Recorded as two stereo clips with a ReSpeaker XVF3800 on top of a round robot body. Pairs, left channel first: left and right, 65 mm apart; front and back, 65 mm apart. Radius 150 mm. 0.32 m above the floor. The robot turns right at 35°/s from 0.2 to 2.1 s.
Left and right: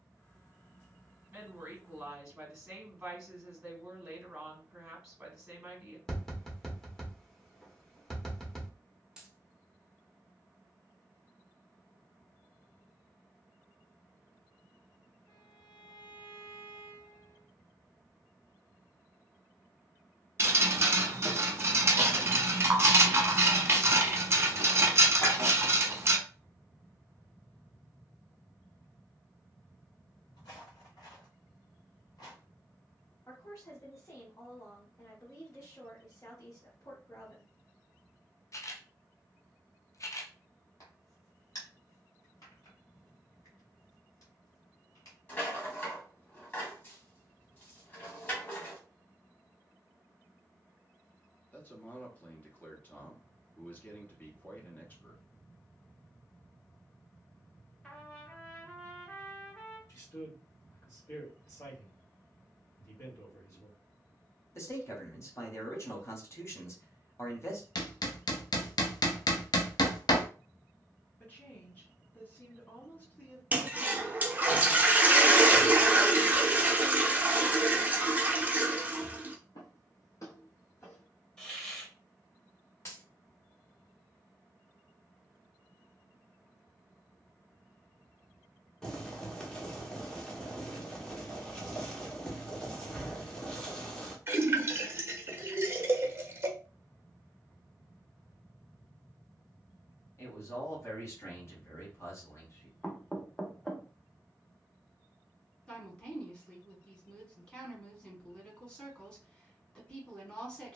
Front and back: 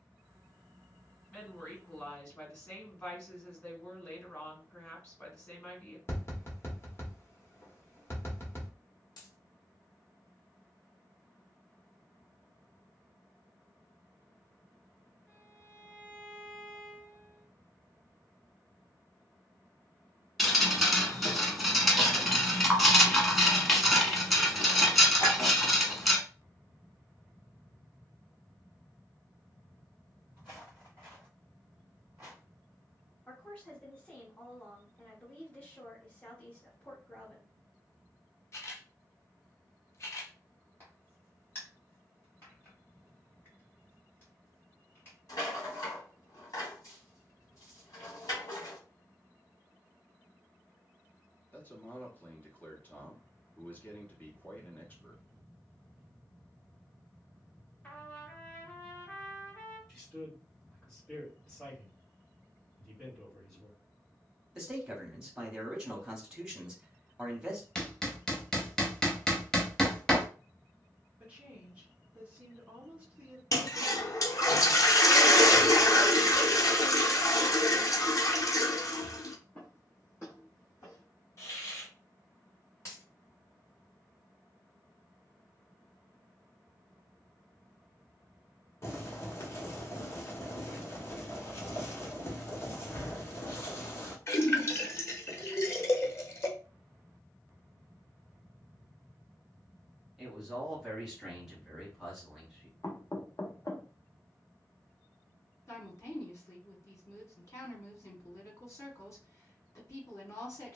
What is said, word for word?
And were equalized by the same vices as they were later on, perhaps by the same idea. Our course has been the same all along, and I believe this shore is southeast of Port Gräuben. That's a monoplane, declared Tom, who was getting to be quite an expert. She stood like a spirit beside him, and he bent over his work. The state governments, by their original constitutions, are invest... A change that seemed almost to the... It was all very strange and very puzzling. She... Simultaneously with these moves and counter moves in political circles, the people in all sections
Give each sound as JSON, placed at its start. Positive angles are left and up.
{"t": 1.3, "sound": "a woman speaking", "azimuth_deg": -50, "distance_m": 1.6}
{"t": 6.1, "sound": "tapping", "azimuth_deg": 15, "distance_m": 1.3}
{"t": 9.2, "sound": "a dropped coin", "azimuth_deg": -10, "distance_m": 0.7}
{"t": 15.3, "sound": "a violin", "azimuth_deg": 75, "distance_m": 1.9}
{"t": 20.4, "sound": "dripping", "azimuth_deg": -85, "distance_m": 1.1}
{"t": 25.2, "sound": "a clink", "azimuth_deg": 55, "distance_m": 1.5}
{"t": 30.4, "sound": "footsteps", "azimuth_deg": 70, "distance_m": 1.7}
{"t": 33.3, "sound": "a woman speaking", "azimuth_deg": 65, "distance_m": 1.4}
{"t": 38.5, "sound": "a camera shutter", "azimuth_deg": 45, "distance_m": 0.5}
{"t": 40.8, "sound": "a crack", "azimuth_deg": 60, "distance_m": 1.7}
{"t": 45.3, "sound": "a rattle", "azimuth_deg": 30, "distance_m": 1.6}
{"t": 51.5, "sound": "a man speaking", "azimuth_deg": 45, "distance_m": 1.3}
{"t": 57.8, "sound": "a trumpet", "azimuth_deg": 30, "distance_m": 1.6}
{"t": 59.9, "sound": "a man speaking", "azimuth_deg": 85, "distance_m": 1.6}
{"t": 64.5, "sound": "a man speaking", "azimuth_deg": 105, "distance_m": 1.3}
{"t": 67.8, "sound": "hammering", "azimuth_deg": 80, "distance_m": 0.5}
{"t": 71.2, "sound": "a woman speaking", "azimuth_deg": 125, "distance_m": 1.5}
{"t": 73.5, "sound": "a toilet flushing", "azimuth_deg": -25, "distance_m": 0.8}
{"t": 79.5, "sound": "footsteps", "azimuth_deg": 75, "distance_m": 0.6}
{"t": 81.4, "sound": "a hiss", "azimuth_deg": 15, "distance_m": 1.3}
{"t": 82.8, "sound": "a dropped coin", "azimuth_deg": 50, "distance_m": 1.9}
{"t": 88.8, "sound": "boiling", "azimuth_deg": 15, "distance_m": 1.1}
{"t": 94.3, "sound": "a splash", "azimuth_deg": -40, "distance_m": 0.9}
{"t": 100.2, "sound": "a man speaking", "azimuth_deg": 100, "distance_m": 1.4}
{"t": 102.8, "sound": "knocking", "azimuth_deg": 20, "distance_m": 0.8}
{"t": 105.7, "sound": "a woman speaking", "azimuth_deg": 20, "distance_m": 1.7}